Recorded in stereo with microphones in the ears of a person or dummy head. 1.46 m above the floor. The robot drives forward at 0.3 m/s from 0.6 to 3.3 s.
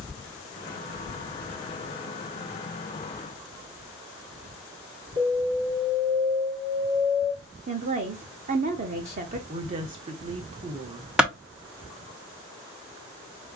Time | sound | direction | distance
5.2 | an alarm | 30° right (ahead or behind) | 3 m
7.7 | a woman speaking | 35° right (ahead or behind) | 0.7 m
9.5 | a woman speaking | 30° right (ahead or behind) | 0.8 m
11.2 | a clap | 10° right (ahead or behind) | 0.6 m